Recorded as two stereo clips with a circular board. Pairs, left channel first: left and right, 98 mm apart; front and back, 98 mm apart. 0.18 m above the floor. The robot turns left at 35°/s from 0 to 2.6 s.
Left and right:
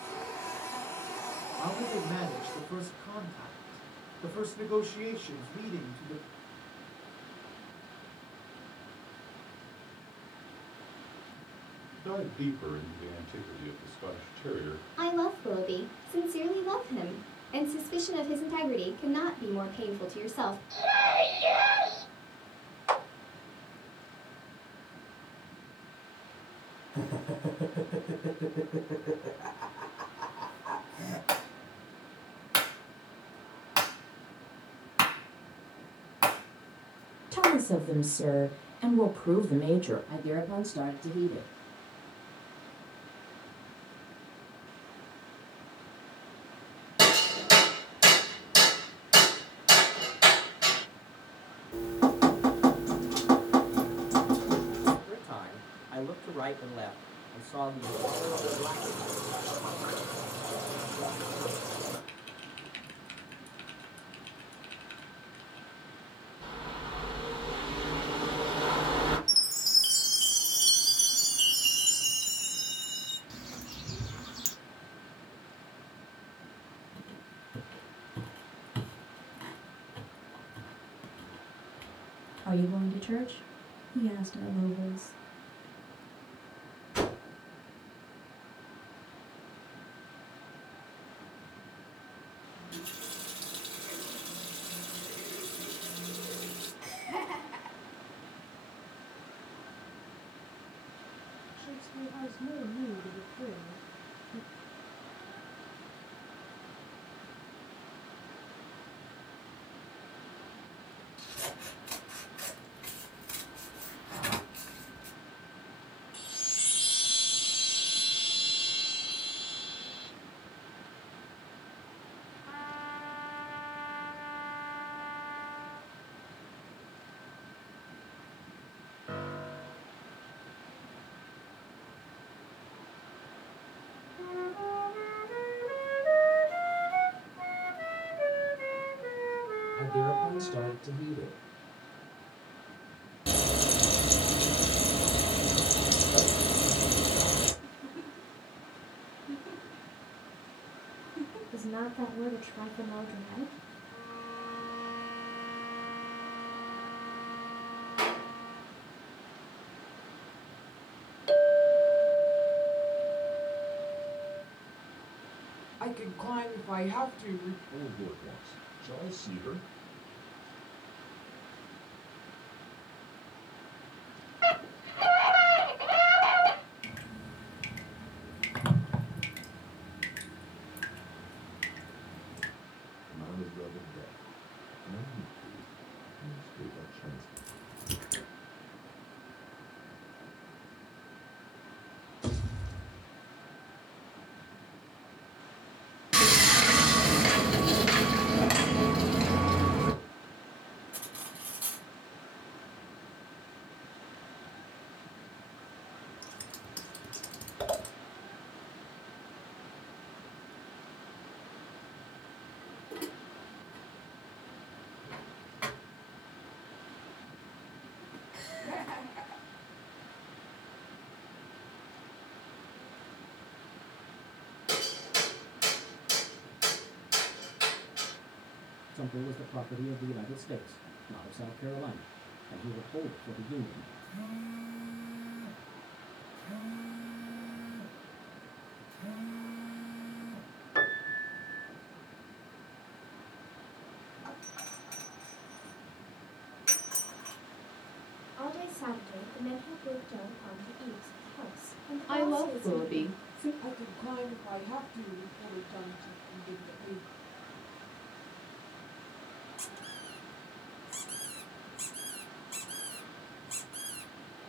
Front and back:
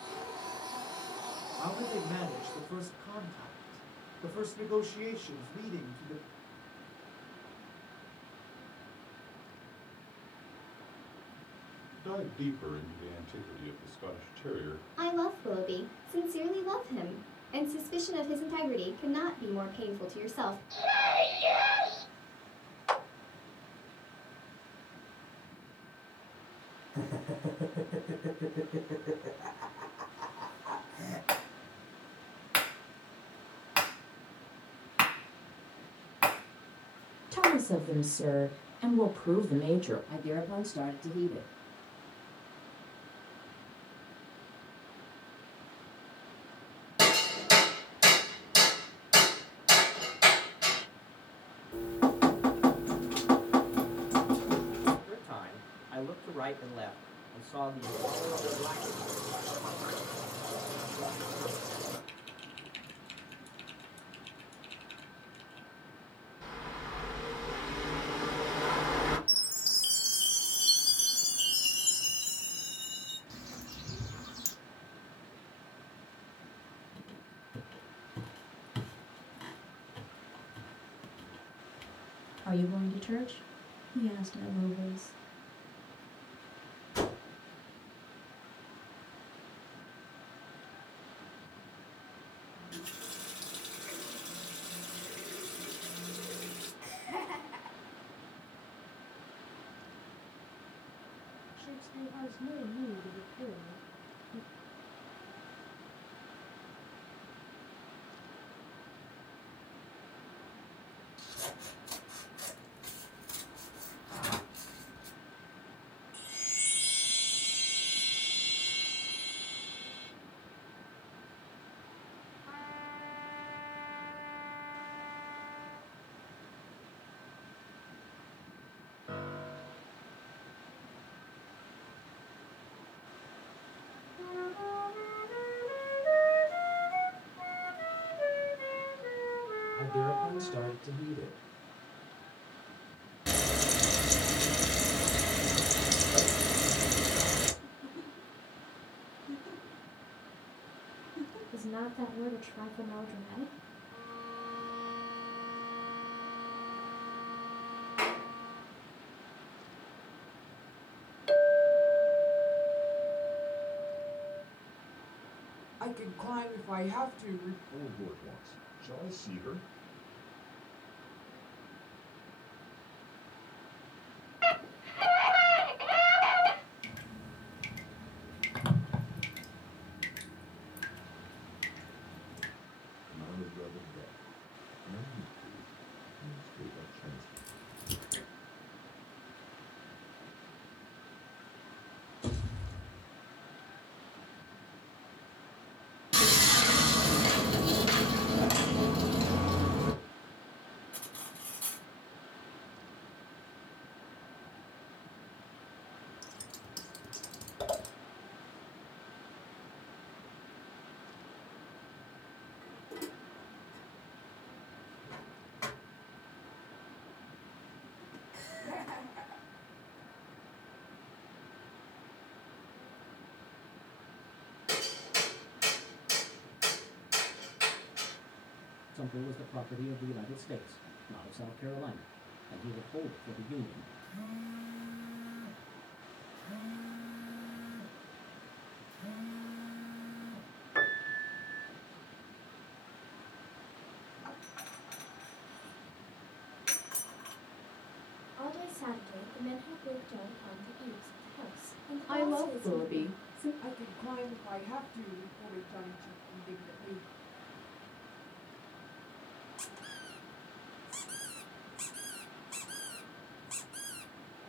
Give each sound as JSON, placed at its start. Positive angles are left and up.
{"t": 1.6, "sound": "a man speaking", "azimuth_deg": -115, "distance_m": 2.0}
{"t": 12.0, "sound": "a man speaking", "azimuth_deg": -130, "distance_m": 2.0}
{"t": 15.0, "sound": "a woman speaking", "azimuth_deg": 140, "distance_m": 1.3}
{"t": 20.7, "sound": "a scream", "azimuth_deg": -135, "distance_m": 2.5}
{"t": 22.9, "sound": "a clap", "azimuth_deg": -75, "distance_m": 0.9}
{"t": 26.9, "sound": "laughter", "azimuth_deg": 155, "distance_m": 1.7}
{"t": 31.3, "sound": "a clap", "azimuth_deg": -110, "distance_m": 1.4}
{"t": 37.3, "sound": "a woman speaking", "azimuth_deg": -125, "distance_m": 1.1}
{"t": 40.1, "sound": "a woman speaking", "azimuth_deg": -40, "distance_m": 1.7}
{"t": 47.0, "sound": "hammering", "azimuth_deg": -135, "distance_m": 2.0}
{"t": 51.7, "sound": "dripping", "azimuth_deg": -65, "distance_m": 1.1}
{"t": 55.1, "sound": "a man speaking", "azimuth_deg": -120, "distance_m": 1.0}
{"t": 57.8, "sound": "dripping", "azimuth_deg": -140, "distance_m": 1.4}
{"t": 62.1, "sound": "typing on a keyboard", "azimuth_deg": 15, "distance_m": 1.4}
{"t": 66.4, "sound": "a bird", "azimuth_deg": -85, "distance_m": 2.0}
{"t": 69.3, "sound": "a chime", "azimuth_deg": 5, "distance_m": 1.1}
{"t": 73.3, "sound": "a bird", "azimuth_deg": 180, "distance_m": 1.0}
{"t": 77.0, "sound": "a squeak", "azimuth_deg": -105, "distance_m": 0.8}
{"t": 82.5, "sound": "a woman speaking", "azimuth_deg": -70, "distance_m": 1.1}
{"t": 86.9, "sound": "a whoosh", "azimuth_deg": -10, "distance_m": 1.8}
{"t": 92.6, "sound": "a running tap", "azimuth_deg": -95, "distance_m": 1.7}
{"t": 96.8, "sound": "laughter", "azimuth_deg": -170, "distance_m": 1.1}
{"t": 101.6, "sound": "a woman speaking", "azimuth_deg": 130, "distance_m": 1.4}
{"t": 111.2, "sound": "scissors", "azimuth_deg": 20, "distance_m": 1.4}
{"t": 114.1, "sound": "a whoosh", "azimuth_deg": -70, "distance_m": 0.6}
{"t": 116.1, "sound": "a chime", "azimuth_deg": 70, "distance_m": 0.5}
{"t": 122.5, "sound": "a trumpet", "azimuth_deg": -155, "distance_m": 1.6}
{"t": 129.1, "sound": "a piano", "azimuth_deg": -145, "distance_m": 0.7}
{"t": 134.2, "sound": "a flute", "azimuth_deg": -25, "distance_m": 1.1}
{"t": 139.8, "sound": "a woman speaking", "azimuth_deg": -105, "distance_m": 2.0}
{"t": 143.3, "sound": "frying", "azimuth_deg": 90, "distance_m": 0.7}
{"t": 147.6, "sound": "a giggle", "azimuth_deg": -20, "distance_m": 0.9}
{"t": 151.5, "sound": "a woman speaking", "azimuth_deg": -140, "distance_m": 2.5}
{"t": 153.9, "sound": "a violin", "azimuth_deg": 145, "distance_m": 0.6}
{"t": 158.0, "sound": "a clap", "azimuth_deg": -115, "distance_m": 1.6}
{"t": 161.3, "sound": "a clink", "azimuth_deg": 85, "distance_m": 0.8}
{"t": 165.8, "sound": "a woman speaking", "azimuth_deg": 150, "distance_m": 1.3}
{"t": 167.7, "sound": "a man speaking", "azimuth_deg": -55, "distance_m": 2.0}
{"t": 174.4, "sound": "a scream", "azimuth_deg": -90, "distance_m": 1.9}
{"t": 176.8, "sound": "dripping", "azimuth_deg": 25, "distance_m": 0.8}
{"t": 183.1, "sound": "a man speaking", "azimuth_deg": 165, "distance_m": 1.2}
{"t": 187.4, "sound": "a crack", "azimuth_deg": -10, "distance_m": 1.1}
{"t": 192.2, "sound": "a pop", "azimuth_deg": -5, "distance_m": 1.2}
{"t": 196.1, "sound": "sawing", "azimuth_deg": -170, "distance_m": 0.9}
{"t": 200.9, "sound": "cutlery clinking", "azimuth_deg": -45, "distance_m": 0.7}
{"t": 206.2, "sound": "scissors", "azimuth_deg": 20, "distance_m": 0.8}
{"t": 212.6, "sound": "dishes clattering", "azimuth_deg": -25, "distance_m": 1.0}
{"t": 218.3, "sound": "laughter", "azimuth_deg": -165, "distance_m": 1.1}
{"t": 224.7, "sound": "hammering", "azimuth_deg": -130, "distance_m": 2.0}
{"t": 228.9, "sound": "a man speaking", "azimuth_deg": -115, "distance_m": 2.0}
{"t": 234.0, "sound": "a phone buzzing", "azimuth_deg": -100, "distance_m": 1.6}
{"t": 240.8, "sound": "a piano", "azimuth_deg": 55, "distance_m": 0.8}
{"t": 244.2, "sound": "a doorbell", "azimuth_deg": -100, "distance_m": 2.5}
{"t": 248.4, "sound": "a woman speaking", "azimuth_deg": -165, "distance_m": 1.9}
{"t": 252.1, "sound": "a woman speaking", "azimuth_deg": 155, "distance_m": 1.0}
{"t": 253.6, "sound": "a woman speaking", "azimuth_deg": -85, "distance_m": 1.9}
{"t": 259.6, "sound": "a squeak", "azimuth_deg": 85, "distance_m": 0.7}